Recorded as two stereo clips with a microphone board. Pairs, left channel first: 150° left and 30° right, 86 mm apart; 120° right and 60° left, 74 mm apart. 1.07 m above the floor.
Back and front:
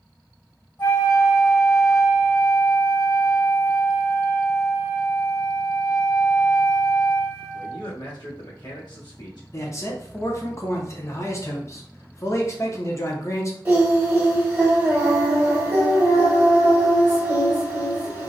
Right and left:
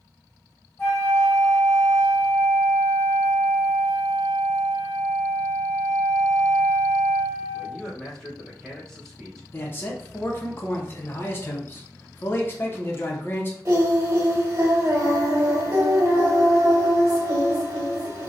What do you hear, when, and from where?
0.8 s a flute: 175° right, 1.0 m
7.5 s a man speaking: 160° left, 1.0 m
9.5 s a man speaking: 170° right, 0.7 m
13.7 s singing: 30° left, 1.1 m